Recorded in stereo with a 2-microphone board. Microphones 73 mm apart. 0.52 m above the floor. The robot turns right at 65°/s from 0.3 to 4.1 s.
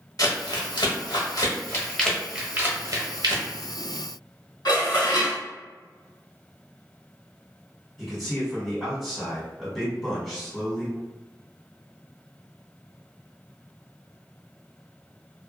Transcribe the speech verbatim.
You can see it from the outside, a big bunch slowly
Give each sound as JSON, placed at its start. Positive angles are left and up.
{"t": 0.2, "sound": "crumpling", "side_deg": 55, "distance_m": 0.7}
{"t": 4.7, "sound": "dishes clattering", "side_deg": 70, "distance_m": 1.4}
{"t": 8.0, "sound": "a man speaking", "side_deg": 5, "distance_m": 1.6}